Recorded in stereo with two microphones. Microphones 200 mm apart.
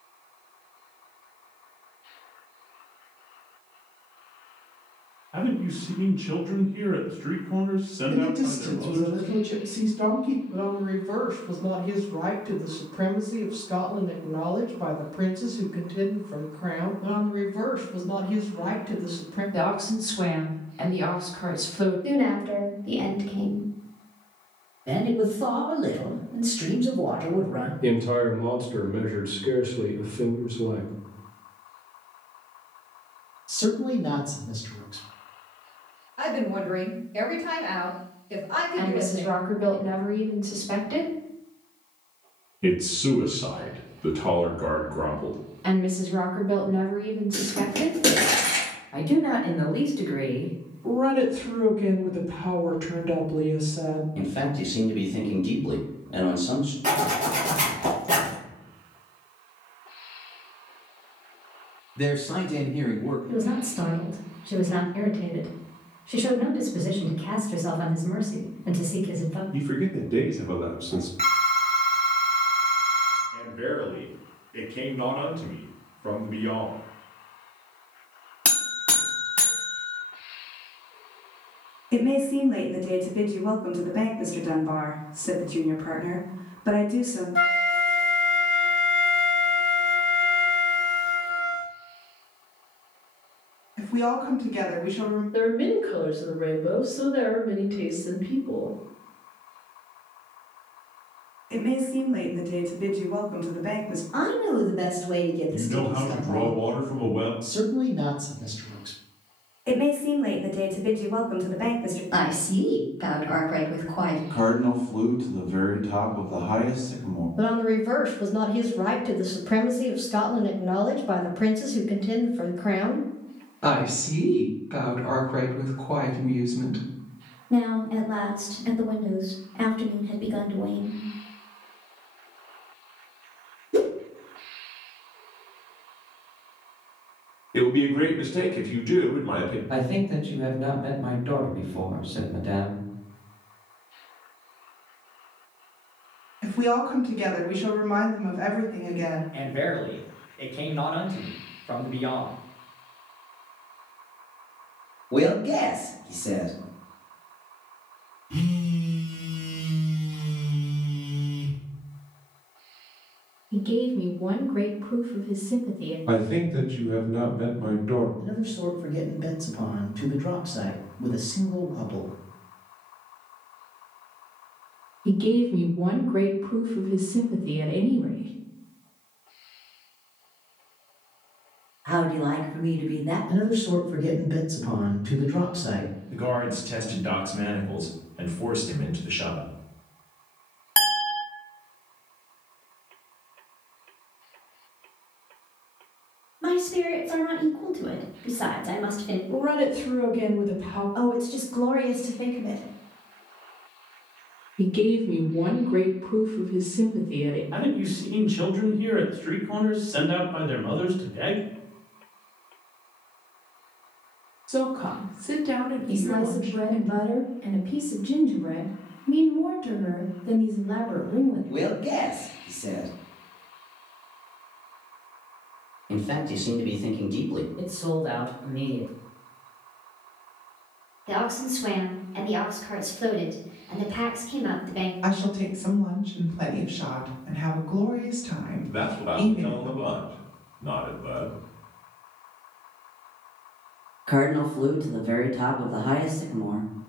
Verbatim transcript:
Haven't you seen children here at the street corners sent out by their distance was a little gypsy's donkey, but on the reverse was not his right to the supremacy of Scotland acknowledged by the princes who contended for the crown, but on the reverse was not his right to the supremacy. The oxen swam, and the ox carts flowed. Soon after, the end came. And it would thaw a little, and streams of water would run. The entire monster measured scarcely a finger's length. Certainly not, said Mister Rooksby. I've been wondering, every time out, if I could and do Missus Rockerbilt never even suspected? It's suicide, the taller guard grumbled. And Missus Rockerbilt never even suspected? I do not in the least agree. Run it through again with the power turned up, Leah said. In fact, you seem to be thinking deeply, and on some... Their sight and hearing worked. She was not startled. She was not irritated. She showed no disposition to cast herself on his mercy and to seek his advice. You forget that days have elapsed since... And verily, it came not unto me from the beyond. It may seem late in the day to bid you welcome to the bank, Mister Dunbar, said the junior partner, but I do so... If we all come together, we shall remember... There are many colors in the rainbow, so there are many tastes in people. It may seem late in the day to bid you welcome to the bank, Miss... I know the best way to get this... You know how to draw water from a well? Certainly not, said Mister Rooksby. It may seem late in the day to bid you welcome to the bank, Mister... I see, bowed Arkwright with quiet. The cardinal flew to the very top of the highest sycamore. But on the reverse, was not his right to the supremacy of Scotland acknowledged by the princes who contended for the crown? I see, bowed Arkwright with quiet amusement. Now, at last, at the windows, afternoon had begun to wane. It will be a great mistake if you do, in my opinion. I think that you have not met my daughter before, said Madame. If we all come together, we shall remind them of everything again. And verily, it came not unto me from the beyond. Well, guess, he said. He gave me one great proof of his sympathy. I think that you have not met my daughter. Another sword for getting bents upon to the drop side with a single wobble. He gave me one great proof of his sympathy at any rate. How would you like for me to be that? Another sword for getting bents upon to the drop side. The guards tested Doc's manacles and forced him into the shop. My spirits are not equal to it. Besides, I must fin- Run it through again with a power. Oh, it's just glorious to think of it. He gave me one great proof of his sympathy at it. Haven't you seen children here at the street corners sent out by their mothers to beg? So come, sit down and eat your lunch. A slice of bread and butter and a piece of gingerbread mean more to her than these elaborate ringlets. Well, guess, he said. In fact, you seem to be thinking deeply. It sold out immediately. The oxen swam, and the ox carts floated, and the packs came up the bank. I shall take some lunch and plenty of shot, and have a glorious time. That's what I was telling the bunch, nodded Bud. Cardinal flew to the very top of the highest sycamore.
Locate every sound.
5.3 s a man speaking: 20° right (ahead or behind), 1.1 m
8.1 s a woman speaking: 40° right (ahead or behind), 1.3 m
10.5 s a woman speaking: 20° right (ahead or behind), 1.1 m
17.0 s a woman speaking: 30° left (ahead or behind), 1.2 m
19.5 s a woman speaking: 20° left (ahead or behind), 1.4 m
22.0 s a woman speaking: 25° right (ahead or behind), 1.4 m
24.9 s a man speaking: 15° right (ahead or behind), 1.3 m
27.8 s a man speaking: 45° right (ahead or behind), 1.3 m
33.5 s a man speaking: 20° left (ahead or behind), 0.9 m
36.2 s a woman speaking: 35° right (ahead or behind), 1.6 m
38.8 s a woman speaking: 20° right (ahead or behind), 1.6 m
42.6 s a man speaking: 20° right (ahead or behind), 1.8 m
45.6 s a woman speaking: 25° right (ahead or behind), 1.3 m
47.3 s a pop: 20° right (ahead or behind), 1.1 m
48.9 s a man speaking: 20° left (ahead or behind), 1.0 m
50.8 s a woman speaking: 15° right (ahead or behind), 1.7 m
54.1 s a man speaking: 35° left (ahead or behind), 1.3 m
56.8 s a zipper: 40° right (ahead or behind), 0.9 m
62.0 s a man speaking: 5° left (ahead or behind), 1.4 m
63.3 s a woman speaking: 5° right (ahead or behind), 1.8 m
69.5 s a man speaking: 15° right (ahead or behind), 1.0 m
71.2 s a phone ringing: 35° right (ahead or behind), 1.0 m
73.3 s a man speaking: 40° right (ahead or behind), 1.9 m
78.5 s a buzzer: 10° left (ahead or behind), 1.0 m
81.9 s a woman speaking: 15° left (ahead or behind), 1.6 m
87.3 s a flute: 80° left, 0.6 m
93.8 s a woman speaking: 15° left (ahead or behind), 1.4 m
95.3 s a woman speaking: 45° left (ahead or behind), 1.2 m
101.5 s a woman speaking: 45° right (ahead or behind), 1.9 m
104.1 s a woman speaking: 10° left (ahead or behind), 1.6 m
105.5 s a man speaking: 30° left (ahead or behind), 1.1 m
107.4 s a man speaking: 20° right (ahead or behind), 1.1 m
109.7 s a woman speaking: 5° right (ahead or behind), 1.6 m
112.1 s a woman speaking: 20° left (ahead or behind), 1.1 m
114.3 s a man speaking: 30° left (ahead or behind), 1.0 m
117.4 s a woman speaking: centre (ahead or behind), 1.3 m
123.6 s a woman speaking: 10° left (ahead or behind), 1.2 m
127.5 s a woman speaking: 10° right (ahead or behind), 1.3 m
133.7 s a whoosh: 70° right (ahead or behind), 1.2 m
137.5 s a man speaking: 20° left (ahead or behind), 1.1 m
139.7 s a man speaking: 35° right (ahead or behind), 1.6 m
146.4 s a woman speaking: 10° left (ahead or behind), 1.4 m
149.3 s a man speaking: 15° left (ahead or behind), 1.1 m
155.1 s a man speaking: 20° left (ahead or behind), 1.1 m
158.3 s a phone buzzing: 35° right (ahead or behind), 1.9 m
163.5 s a woman speaking: 15° right (ahead or behind), 1.9 m
166.1 s a man speaking: 20° right (ahead or behind), 1.5 m
168.2 s a man speaking: 20° left (ahead or behind), 1.4 m
175.1 s a woman speaking: 20° right (ahead or behind), 1.1 m
181.8 s a woman speaking: 15° right (ahead or behind), 1.7 m
183.3 s a man speaking: 15° right (ahead or behind), 1.7 m
186.1 s a man speaking: 10° right (ahead or behind), 1.4 m
190.8 s a clink: 5° left (ahead or behind), 1.5 m
196.4 s a woman speaking: 10° left (ahead or behind), 1.0 m
199.3 s a woman speaking: 25° right (ahead or behind), 1.8 m
200.9 s a woman speaking: 20° left (ahead or behind), 1.0 m
204.6 s a woman speaking: 45° right (ahead or behind), 1.5 m
207.5 s a man speaking: 20° right (ahead or behind), 1.4 m
214.5 s a woman speaking: 20° right (ahead or behind), 1.0 m
215.9 s a woman speaking: 10° left (ahead or behind), 1.9 m
221.5 s a man speaking: 25° left (ahead or behind), 1.0 m
225.9 s a man speaking: 40° right (ahead or behind), 1.4 m
227.6 s a man speaking: 10° right (ahead or behind), 1.1 m
231.1 s a woman speaking: 35° right (ahead or behind), 1.5 m
235.0 s a woman speaking: 30° right (ahead or behind), 1.5 m
238.7 s a man speaking: 25° right (ahead or behind), 1.8 m
244.1 s a man speaking: 30° right (ahead or behind), 1.1 m